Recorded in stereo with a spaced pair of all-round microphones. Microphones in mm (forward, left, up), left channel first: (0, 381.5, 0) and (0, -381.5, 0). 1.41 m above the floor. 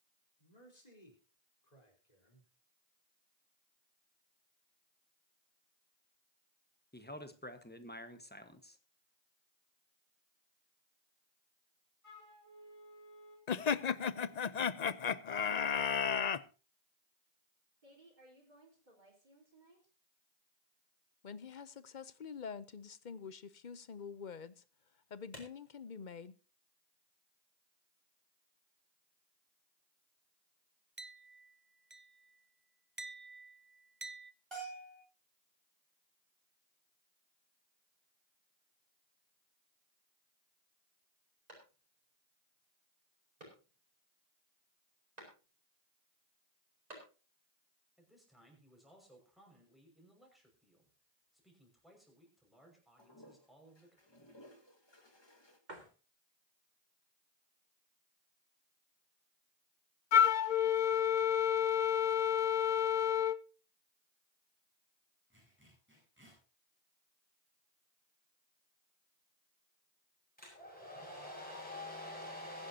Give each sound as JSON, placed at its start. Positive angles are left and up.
{"t": 0.4, "sound": "a man speaking", "side_deg": 60, "distance_m": 4.5}
{"t": 6.9, "sound": "a man speaking", "side_deg": 15, "distance_m": 1.4}
{"t": 12.0, "sound": "a flute", "side_deg": 40, "distance_m": 5.5}
{"t": 13.5, "sound": "laughter", "side_deg": 60, "distance_m": 0.8}
{"t": 17.8, "sound": "a woman speaking", "side_deg": -80, "distance_m": 4.0}
{"t": 21.2, "sound": "a woman speaking", "side_deg": 75, "distance_m": 1.0}
{"t": 25.3, "sound": "a clap", "side_deg": 70, "distance_m": 4.0}
{"t": 31.0, "sound": "a clink", "side_deg": -15, "distance_m": 0.5}
{"t": 34.5, "sound": "a bell", "side_deg": -35, "distance_m": 8.5}
{"t": 41.5, "sound": "a clap", "side_deg": -60, "distance_m": 5.5}
{"t": 48.0, "sound": "a man speaking", "side_deg": 0, "distance_m": 6.0}
{"t": 53.0, "sound": "a toilet flushing", "side_deg": 35, "distance_m": 2.0}
{"t": 55.7, "sound": "a door slam", "side_deg": -75, "distance_m": 2.5}
{"t": 60.1, "sound": "a flute", "side_deg": 75, "distance_m": 0.7}
{"t": 65.3, "sound": "a zipper", "side_deg": -15, "distance_m": 10.0}
{"t": 70.4, "sound": "a hair dryer", "side_deg": 10, "distance_m": 6.0}